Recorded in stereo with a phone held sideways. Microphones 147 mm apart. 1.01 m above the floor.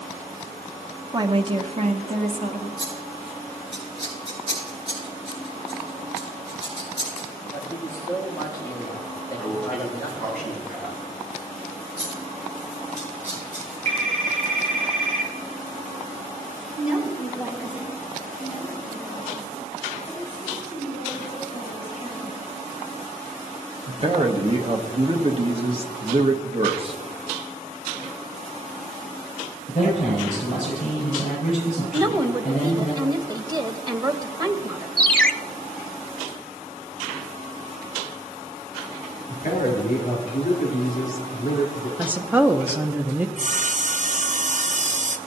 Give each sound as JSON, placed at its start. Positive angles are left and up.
{"t": 1.1, "sound": "a woman speaking", "side_deg": -25, "distance_m": 0.8}
{"t": 2.8, "sound": "scissors", "side_deg": -40, "distance_m": 7.0}
{"t": 7.5, "sound": "a man speaking", "side_deg": 25, "distance_m": 2.0}
{"t": 9.4, "sound": "a man speaking", "side_deg": 5, "distance_m": 6.5}
{"t": 12.0, "sound": "scissors", "side_deg": 55, "distance_m": 6.5}
{"t": 13.8, "sound": "a phone ringing", "side_deg": -45, "distance_m": 1.7}
{"t": 16.8, "sound": "a woman speaking", "side_deg": -10, "distance_m": 4.0}
{"t": 18.4, "sound": "a woman speaking", "side_deg": 45, "distance_m": 5.0}
{"t": 23.9, "sound": "a man speaking", "side_deg": -40, "distance_m": 1.2}
{"t": 29.7, "sound": "a man speaking", "side_deg": 55, "distance_m": 6.0}
{"t": 31.9, "sound": "a woman speaking", "side_deg": -25, "distance_m": 0.8}
{"t": 35.0, "sound": "a ringtone", "side_deg": 5, "distance_m": 0.7}
{"t": 39.3, "sound": "a man speaking", "side_deg": 60, "distance_m": 3.0}
{"t": 42.0, "sound": "a woman speaking", "side_deg": -10, "distance_m": 0.7}
{"t": 43.4, "sound": "sawing", "side_deg": -55, "distance_m": 0.7}